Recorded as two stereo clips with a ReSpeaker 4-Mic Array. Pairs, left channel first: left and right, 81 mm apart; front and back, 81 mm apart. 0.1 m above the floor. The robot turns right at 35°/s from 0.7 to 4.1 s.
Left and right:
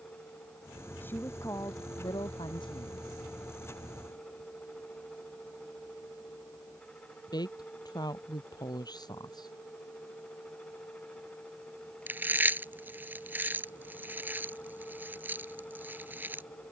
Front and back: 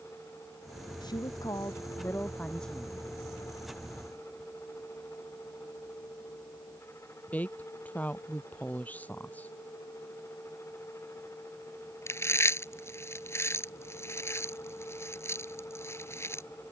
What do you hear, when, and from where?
1.0 s a woman speaking: 25° left; by 3.0 s 95° left
7.3 s a woman speaking: 70° left
12.1 s chewing: 35° right